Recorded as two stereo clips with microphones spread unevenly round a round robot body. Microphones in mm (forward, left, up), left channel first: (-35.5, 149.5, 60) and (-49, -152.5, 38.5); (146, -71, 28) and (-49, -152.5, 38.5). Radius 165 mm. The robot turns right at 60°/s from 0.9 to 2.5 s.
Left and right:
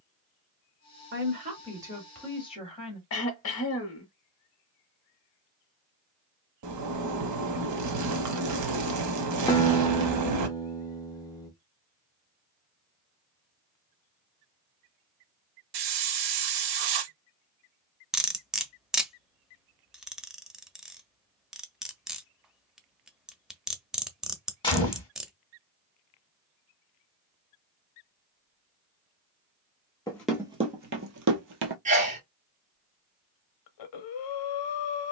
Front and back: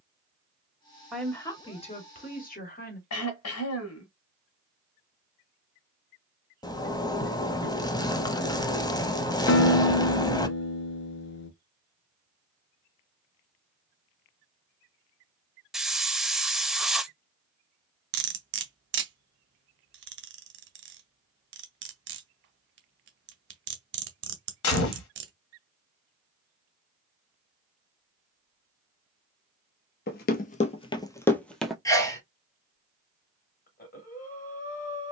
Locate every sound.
1.1 s a woman speaking: 65° right, 1.6 m; by 3.0 s 20° left, 1.6 m
3.1 s throat clearing: 40° left, 0.7 m
6.6 s a zipper: 50° right, 0.7 m
9.5 s a guitar: 10° left, 0.7 m
15.7 s a hiss: 70° right, 0.6 m
18.1 s cutlery clinking: straight behind, 0.6 m
24.6 s a gunshot: 10° left, 1.1 m
30.1 s running footsteps: 15° left, 0.6 m; by 31.8 s 70° right, 0.9 m
31.9 s a sneeze: 45° right, 1.7 m
33.7 s breathing: 90° left, 0.6 m